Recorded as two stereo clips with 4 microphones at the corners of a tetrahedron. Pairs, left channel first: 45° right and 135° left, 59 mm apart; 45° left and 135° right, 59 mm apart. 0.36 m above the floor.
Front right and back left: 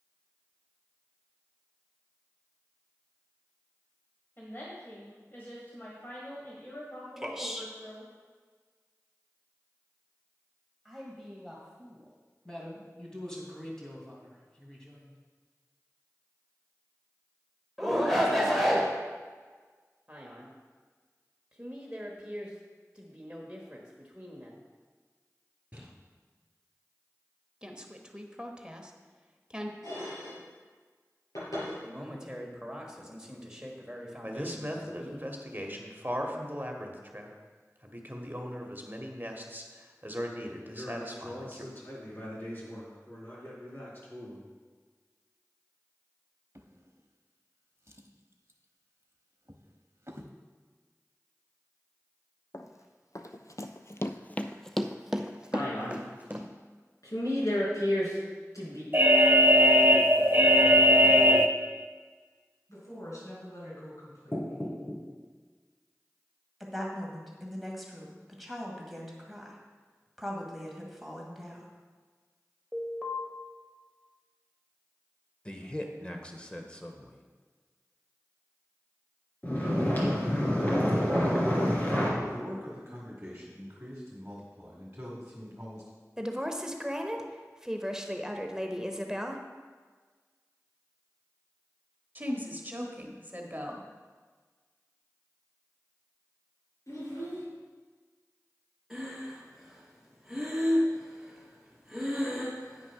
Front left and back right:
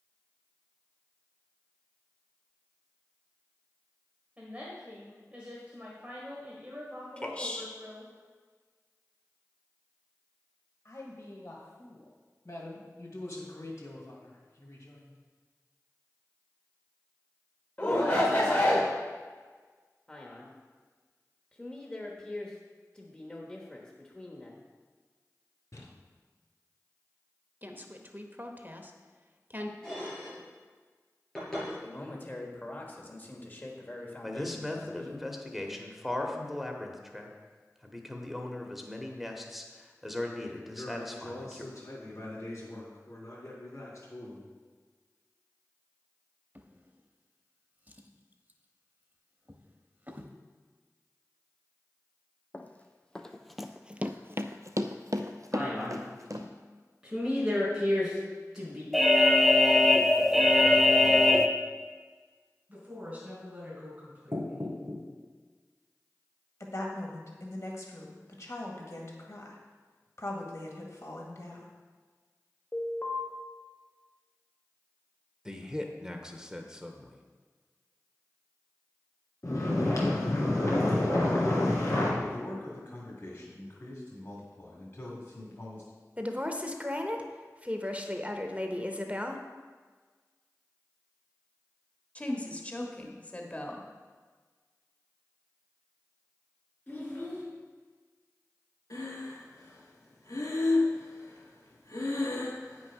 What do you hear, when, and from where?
4.4 s a woman speaking: 75° right, 1.9 m
7.2 s a man speaking: 60° left, 1.2 m
10.8 s a man speaking: 40° left, 1.3 m
12.4 s a man speaking: 35° left, 2.5 m
17.8 s a shout: 40° left, 1.2 m
20.1 s a man speaking: 90° left, 1.1 m
25.7 s crumpling: 70° left, 2.0 m
27.6 s a woman speaking: 160° right, 0.9 m
29.8 s dishes clattering: 35° right, 5 m
31.8 s a man speaking: 65° left, 1.5 m
34.2 s a man speaking: 140° left, 1.1 m
40.6 s a man speaking: 10° left, 4 m
46.5 s a drawer: 170° left, 0.8 m
52.5 s running footsteps: 20° right, 1.0 m; by 56.5 s 160° right, 1.4 m
55.5 s a man speaking: 55° right, 4.5 m
58.9 s an alarm: 130° left, 0.7 m
62.7 s a woman speaking: 70° right, 4.5 m
64.3 s knocking: 95° right, 1.9 m
66.6 s a woman speaking: 45° left, 2.0 m
72.7 s an alarm: 40° left, 1.7 m
75.5 s a man speaking: 75° right, 0.9 m
79.4 s snoring: 15° left, 2.5 m
82.2 s a man speaking: 70° left, 1.9 m
86.2 s a woman speaking: 160° right, 0.8 m
92.2 s a woman speaking: 100° left, 1.1 m
96.9 s a child speaking: 15° right, 4 m
98.9 s breathing: 50° left, 2.5 m